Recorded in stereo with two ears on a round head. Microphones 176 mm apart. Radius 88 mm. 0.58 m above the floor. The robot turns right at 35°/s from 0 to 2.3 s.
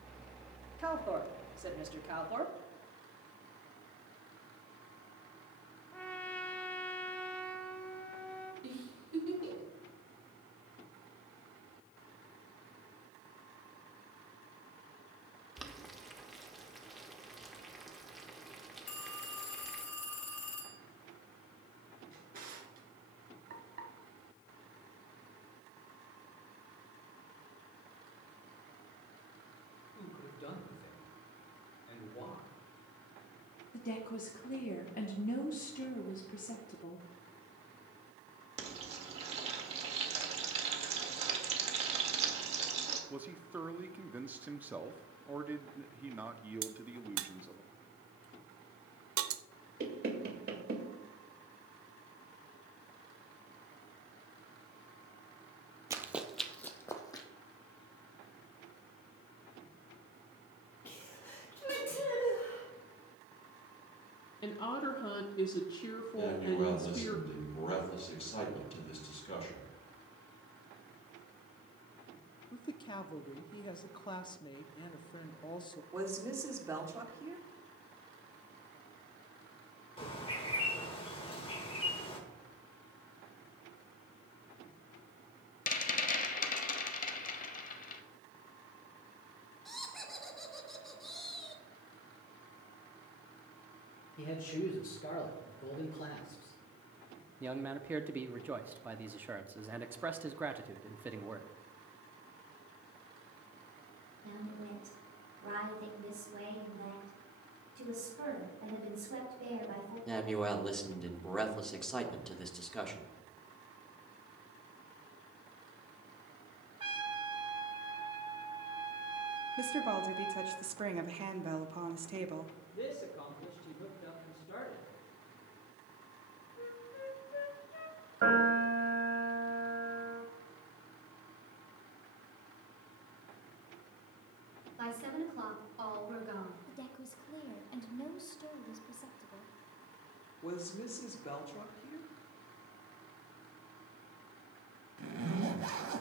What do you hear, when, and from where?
0.8 s a woman speaking: 175° right, 1.4 m; by 2.5 s 120° right, 1.4 m
5.9 s a trumpet: 10° left (ahead or behind), 0.6 m
8.6 s a giggle: 75° right (ahead or behind), 4 m
15.6 s boiling: centre (ahead or behind), 1.2 m
18.9 s a phone ringing: 80° left, 2.5 m
22.1 s a drawer: 45° right (ahead or behind), 2.5 m
23.5 s frying: 55° right (ahead or behind), 1.7 m
29.9 s a man speaking: 30° left (ahead or behind), 2 m
33.7 s a woman speaking: 45° left (ahead or behind), 0.9 m
38.6 s frying: 30° right (ahead or behind), 1.7 m
43.1 s a man speaking: 10° right (ahead or behind), 0.6 m
46.6 s a crack: 80° right, 0.8 m
49.8 s knocking: 50° right (ahead or behind), 1.8 m
55.9 s running footsteps: 15° right (ahead or behind), 0.9 m; by 57.3 s 20° left (ahead or behind), 1.5 m
60.9 s a sneeze: 15° left (ahead or behind), 2.0 m
64.4 s a woman speaking: 20° left (ahead or behind), 0.8 m
66.2 s a man speaking: 30° left (ahead or behind), 4.5 m
72.5 s a woman speaking: 25° left (ahead or behind), 0.6 m
75.9 s a woman speaking: 15° right (ahead or behind), 1.8 m
80.0 s a bird: 30° left (ahead or behind), 1.5 m
85.7 s a rattle: 45° left (ahead or behind), 0.9 m
89.7 s laughter: centre (ahead or behind), 2.5 m
94.2 s a man speaking: 40° left (ahead or behind), 1.3 m
97.4 s a man speaking: 10° right (ahead or behind), 0.6 m
104.2 s a woman speaking: 80° right, 4 m
110.1 s a man speaking: 5° left (ahead or behind), 1.3 m
116.8 s a trumpet: 25° right (ahead or behind), 1.0 m
119.6 s a woman speaking: 30° right (ahead or behind), 0.7 m
122.7 s a man speaking: 60° left (ahead or behind), 1.4 m
126.6 s a flute: 55° left (ahead or behind), 1.3 m
128.2 s a piano: 60° right (ahead or behind), 4 m
134.8 s a woman speaking: 45° right (ahead or behind), 4.5 m
136.7 s a woman speaking: 20° left (ahead or behind), 0.9 m
140.4 s a woman speaking: 30° left (ahead or behind), 1.0 m
145.0 s a zipper: 75° right (ahead or behind), 0.9 m